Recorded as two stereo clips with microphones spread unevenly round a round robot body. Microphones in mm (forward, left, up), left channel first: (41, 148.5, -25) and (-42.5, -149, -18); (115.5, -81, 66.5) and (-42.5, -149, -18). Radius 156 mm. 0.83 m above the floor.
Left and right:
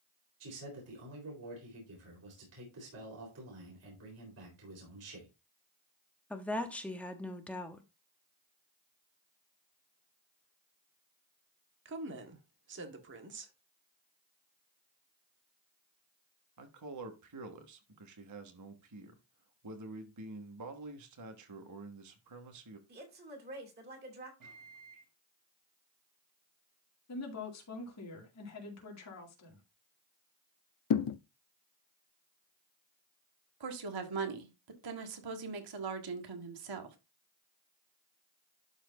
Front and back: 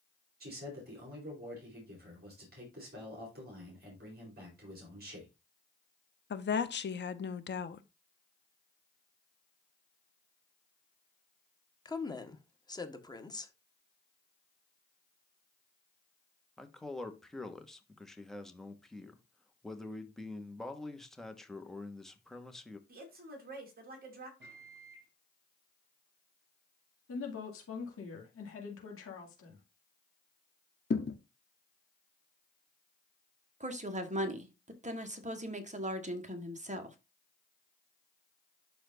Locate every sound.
0.4 s a man speaking: 150° right, 4 m
6.3 s a woman speaking: 10° right, 1.0 m
11.8 s a woman speaking: 50° right, 1.5 m
16.6 s a man speaking: 80° right, 1.5 m
22.9 s a woman speaking: 165° right, 2.5 m
24.4 s a microwave: 140° right, 3.5 m
27.1 s a woman speaking: 40° left, 2.5 m
30.9 s a thud: 50° left, 0.6 m
33.6 s a woman speaking: 120° right, 1.6 m